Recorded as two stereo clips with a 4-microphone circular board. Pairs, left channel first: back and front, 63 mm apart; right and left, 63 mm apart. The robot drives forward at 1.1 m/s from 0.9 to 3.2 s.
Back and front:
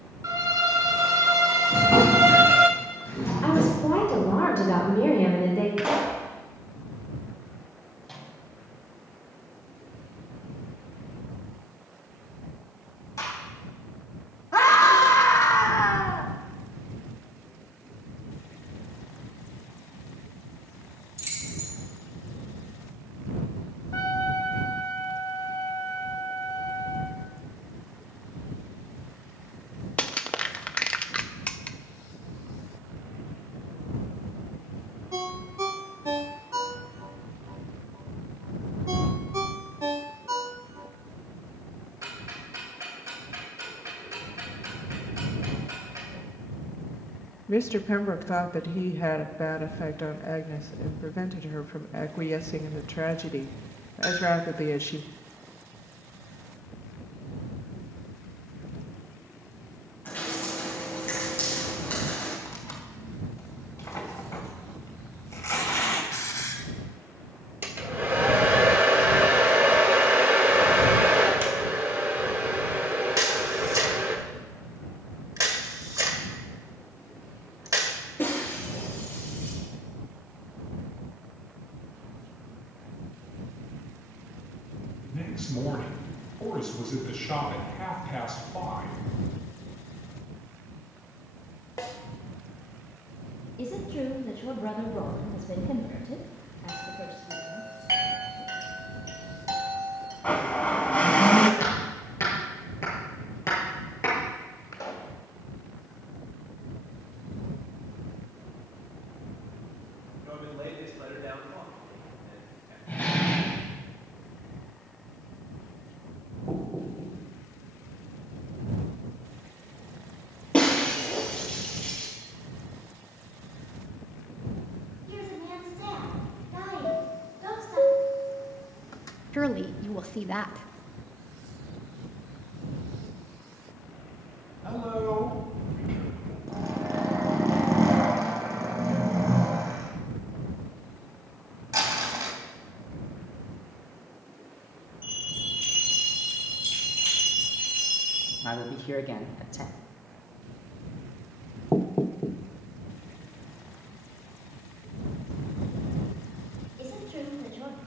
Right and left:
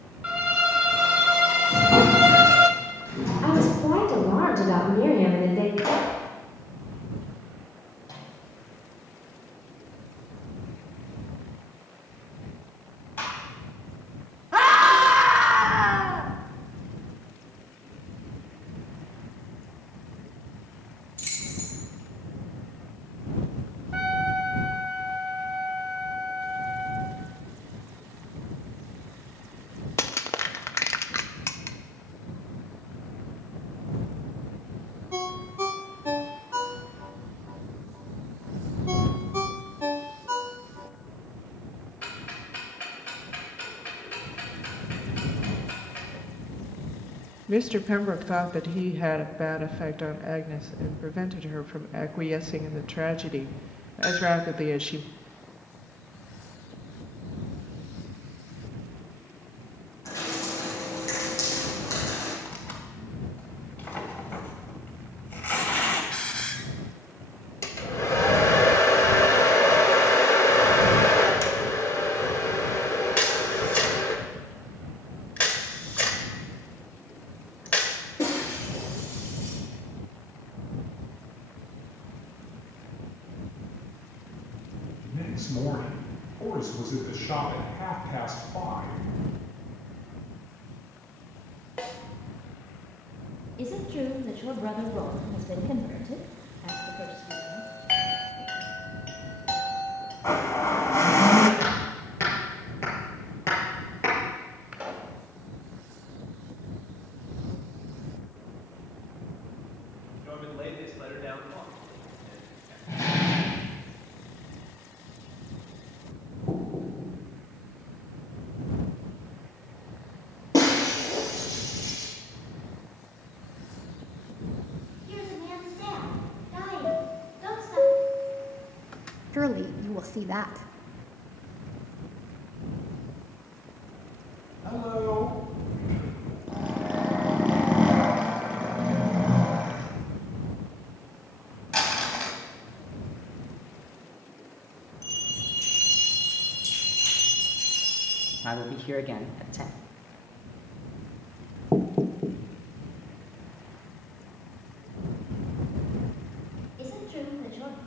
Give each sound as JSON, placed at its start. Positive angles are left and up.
{"t": 0.2, "sound": "a violin", "azimuth_deg": 20, "distance_m": 3.0}
{"t": 1.7, "sound": "a drawer", "azimuth_deg": -125, "distance_m": 4.5}
{"t": 3.4, "sound": "a woman speaking", "azimuth_deg": -135, "distance_m": 2.5}
{"t": 5.8, "sound": "a pop", "azimuth_deg": -75, "distance_m": 4.0}
{"t": 8.0, "sound": "a microwave", "azimuth_deg": -95, "distance_m": 5.0}
{"t": 13.2, "sound": "a gunshot", "azimuth_deg": -150, "distance_m": 3.5}
{"t": 14.5, "sound": "a scream", "azimuth_deg": 165, "distance_m": 1.3}
{"t": 21.2, "sound": "keys jangling", "azimuth_deg": -35, "distance_m": 3.0}
{"t": 23.9, "sound": "a trumpet", "azimuth_deg": 170, "distance_m": 1.3}
{"t": 30.0, "sound": "crushing", "azimuth_deg": -115, "distance_m": 0.6}
{"t": 35.1, "sound": "a ringtone", "azimuth_deg": 35, "distance_m": 1.0}
{"t": 42.0, "sound": "ticking", "azimuth_deg": -25, "distance_m": 4.0}
{"t": 47.5, "sound": "a woman speaking", "azimuth_deg": 160, "distance_m": 0.8}
{"t": 54.0, "sound": "a clink", "azimuth_deg": -30, "distance_m": 2.5}
{"t": 60.0, "sound": "dripping", "azimuth_deg": -125, "distance_m": 6.0}
{"t": 62.5, "sound": "tearing paper", "azimuth_deg": -150, "distance_m": 2.0}
{"t": 66.1, "sound": "a hiss", "azimuth_deg": -160, "distance_m": 1.1}
{"t": 67.6, "sound": "a hair dryer", "azimuth_deg": -55, "distance_m": 1.6}
{"t": 73.2, "sound": "a camera shutter", "azimuth_deg": -25, "distance_m": 1.9}
{"t": 78.2, "sound": "breaking glass", "azimuth_deg": -130, "distance_m": 7.5}
{"t": 85.0, "sound": "a man speaking", "azimuth_deg": -100, "distance_m": 5.0}
{"t": 91.8, "sound": "a snare drum", "azimuth_deg": -160, "distance_m": 1.6}
{"t": 93.6, "sound": "a woman speaking", "azimuth_deg": -155, "distance_m": 1.4}
{"t": 96.7, "sound": "a chime", "azimuth_deg": -20, "distance_m": 3.0}
{"t": 100.2, "sound": "a blender", "azimuth_deg": -120, "distance_m": 1.2}
{"t": 101.6, "sound": "hammering", "azimuth_deg": -135, "distance_m": 7.5}
{"t": 104.7, "sound": "a pop", "azimuth_deg": 165, "distance_m": 2.0}
{"t": 110.2, "sound": "a man speaking", "azimuth_deg": -20, "distance_m": 5.5}
{"t": 112.9, "sound": "a door slam", "azimuth_deg": -125, "distance_m": 3.5}
{"t": 116.5, "sound": "knocking", "azimuth_deg": -80, "distance_m": 3.5}
{"t": 120.5, "sound": "breaking glass", "azimuth_deg": -110, "distance_m": 3.5}
{"t": 125.1, "sound": "a woman speaking", "azimuth_deg": -15, "distance_m": 6.5}
{"t": 126.8, "sound": "a chime", "azimuth_deg": -165, "distance_m": 0.7}
{"t": 129.3, "sound": "a woman speaking", "azimuth_deg": 110, "distance_m": 0.7}
{"t": 134.6, "sound": "a man speaking", "azimuth_deg": -70, "distance_m": 6.0}
{"t": 136.5, "sound": "a zipper", "azimuth_deg": 15, "distance_m": 3.5}
{"t": 141.7, "sound": "crumpling", "azimuth_deg": -15, "distance_m": 2.5}
{"t": 145.0, "sound": "a bell", "azimuth_deg": -55, "distance_m": 6.0}
{"t": 148.4, "sound": "a man speaking", "azimuth_deg": -150, "distance_m": 1.3}
{"t": 151.7, "sound": "knocking", "azimuth_deg": 125, "distance_m": 0.5}
{"t": 156.8, "sound": "a woman speaking", "azimuth_deg": -40, "distance_m": 4.0}